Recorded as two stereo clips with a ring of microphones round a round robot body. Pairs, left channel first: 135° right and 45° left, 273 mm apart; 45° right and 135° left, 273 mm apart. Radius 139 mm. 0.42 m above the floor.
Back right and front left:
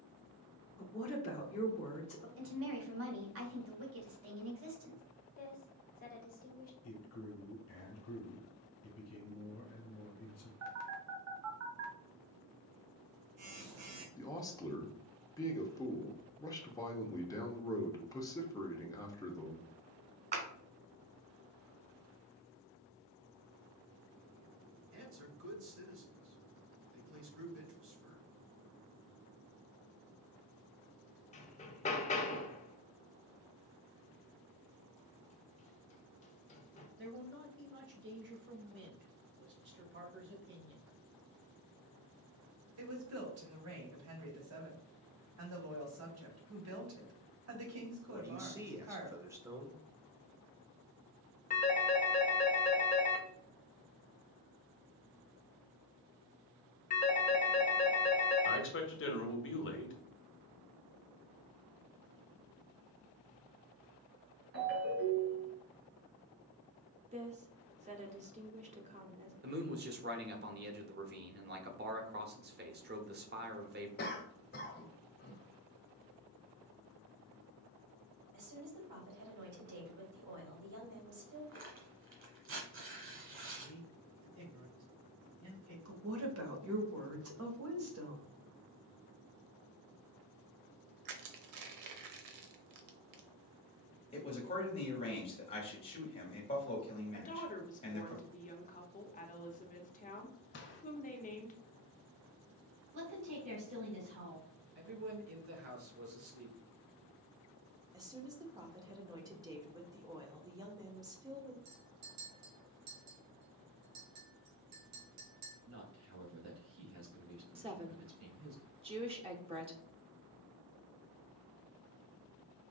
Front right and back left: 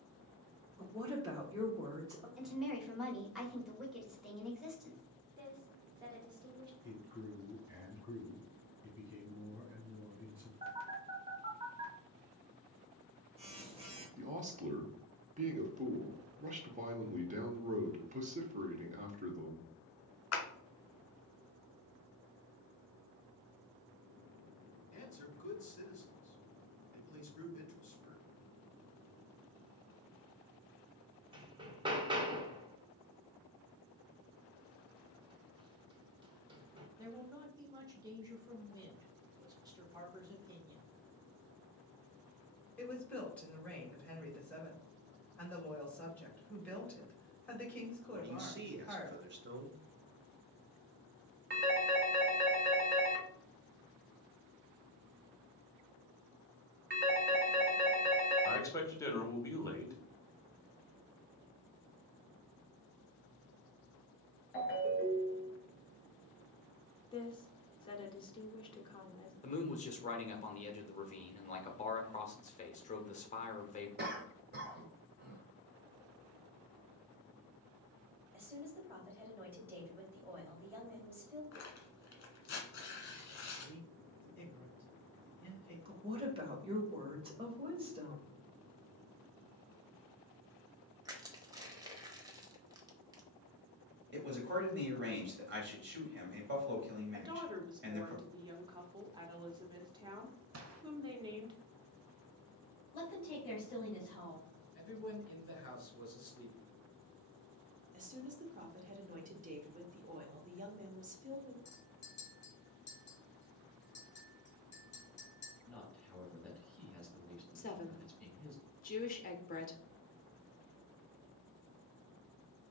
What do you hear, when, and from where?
0.8 s a woman speaking: 165° right, 1.4 m
2.4 s a woman speaking: 45° left, 1.8 m
5.4 s a woman speaking: 165° right, 1.5 m
6.8 s a man speaking: 140° right, 1.8 m
10.6 s a phone buzzing: 65° left, 1.0 m
14.2 s a man speaking: 160° left, 0.9 m
20.3 s a clap: 5° right, 1.5 m
24.9 s a man speaking: 15° left, 2 m
31.3 s hammering: 170° right, 0.8 m
37.0 s a man speaking: 65° left, 1.6 m
42.8 s a woman speaking: 40° left, 2.0 m
48.1 s a man speaking: 120° left, 0.9 m
51.5 s a phone ringing: 175° left, 1.0 m
58.5 s a man speaking: 120° right, 1.1 m
64.5 s a ringtone: 10° left, 3 m
67.1 s a woman speaking: 10° left, 0.9 m
69.4 s a man speaking: 10° left, 1.0 m
74.0 s a cough: straight behind, 1.6 m
78.3 s a woman speaking: 55° left, 2.5 m
81.5 s tearing paper: 5° left, 1.7 m
83.6 s a man speaking: 35° left, 2 m
85.8 s a woman speaking: 70° left, 1.4 m
91.0 s crushing: 60° left, 0.8 m
94.1 s a man speaking: 165° left, 2 m
97.1 s a woman speaking: 165° right, 0.9 m
100.5 s a gunshot: 175° left, 0.8 m
102.9 s a woman speaking: 25° left, 2 m
104.8 s a man speaking: 10° left, 2.5 m
107.9 s a woman speaking: 110° left, 1.0 m
111.7 s a clink: 20° left, 2.5 m
115.7 s a man speaking: 40° left, 3 m
117.5 s a woman speaking: 10° right, 0.9 m